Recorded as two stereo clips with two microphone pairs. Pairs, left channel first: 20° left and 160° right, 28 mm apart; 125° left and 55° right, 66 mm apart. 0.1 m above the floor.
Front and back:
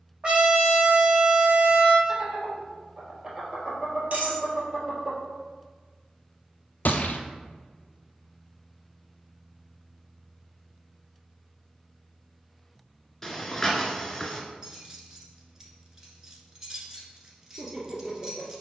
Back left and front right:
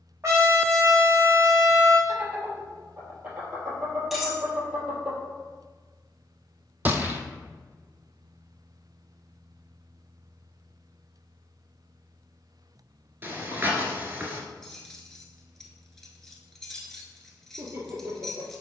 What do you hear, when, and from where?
0.2 s a trumpet: 110° right, 1.1 m
2.1 s laughter: 120° right, 2.5 m
4.1 s cutlery clinking: 145° right, 1.6 m
6.8 s a gunshot: 5° left, 0.6 m
13.2 s breathing: 55° right, 1.1 m
14.6 s keys jangling: 160° right, 1.0 m
17.6 s laughter: 105° right, 1.9 m